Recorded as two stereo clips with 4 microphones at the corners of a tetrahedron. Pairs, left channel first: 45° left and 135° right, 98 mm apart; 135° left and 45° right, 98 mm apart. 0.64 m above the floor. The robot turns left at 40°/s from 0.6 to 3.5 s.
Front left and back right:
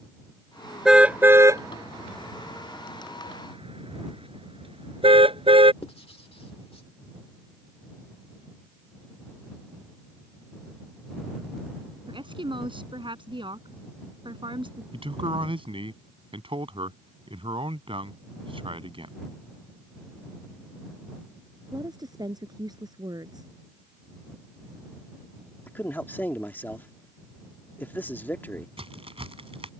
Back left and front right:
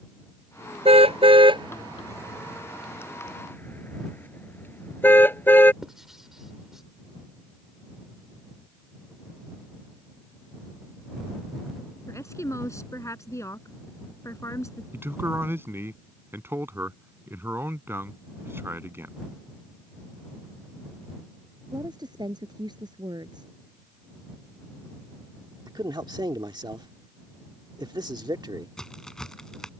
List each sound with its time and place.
0.8 s a car horn: 50° right; by 5.7 s 155° right
5.8 s writing: 40° left
12.1 s a woman speaking: 165° right
14.9 s a man speaking: 110° right
21.7 s a woman speaking: 90° right
25.7 s a man speaking: 20° right
28.8 s a crack: 140° right